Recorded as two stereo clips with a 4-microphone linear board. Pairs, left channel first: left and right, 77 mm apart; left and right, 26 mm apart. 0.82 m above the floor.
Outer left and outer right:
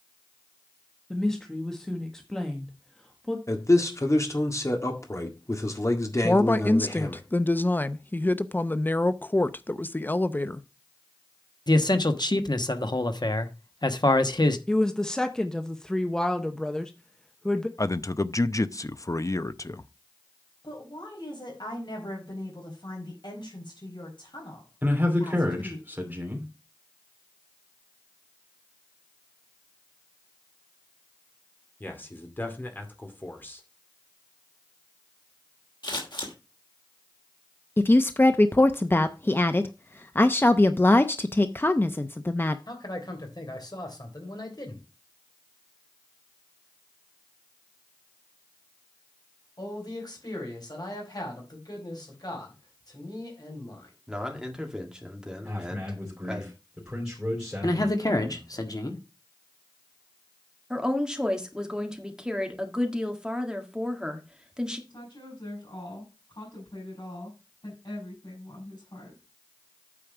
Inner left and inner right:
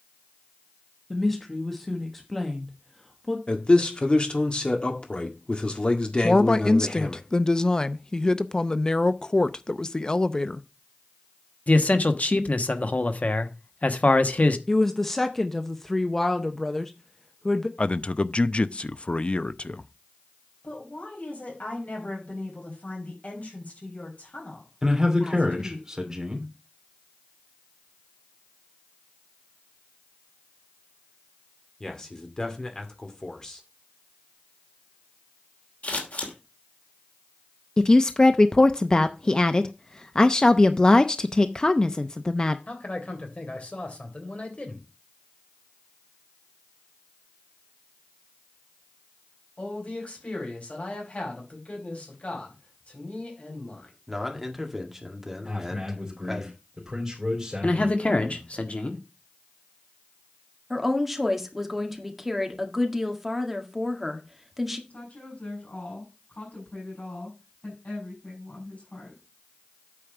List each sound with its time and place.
1.1 s a woman speaking: 5° left (ahead or behind), 1.4 m
3.5 s a man speaking: 40° left (ahead or behind), 1.8 m
6.2 s a woman speaking: 25° left (ahead or behind), 0.5 m
11.7 s a man speaking: 70° left (ahead or behind), 1.0 m
14.7 s a woman speaking: 10° left (ahead or behind), 0.8 m
17.8 s a man speaking: 45° left (ahead or behind), 0.5 m
20.6 s a woman speaking: 80° left, 5 m
24.8 s a man speaking: 25° right (ahead or behind), 3 m
31.8 s a man speaking: 25° left (ahead or behind), 1.9 m
35.8 s scissors: 75° left (ahead or behind), 3 m
37.8 s a woman speaking: 30° left (ahead or behind), 0.5 m
42.7 s a man speaking: 60° left (ahead or behind), 3 m
49.6 s a man speaking: 60° left (ahead or behind), 4.5 m
54.1 s a man speaking: 10° right (ahead or behind), 2 m
55.5 s a man speaking: 15° right (ahead or behind), 3.5 m
57.6 s a man speaking: 55° left (ahead or behind), 1.5 m
60.7 s a woman speaking: 10° right (ahead or behind), 1.8 m
64.9 s a woman speaking: 65° left (ahead or behind), 5.5 m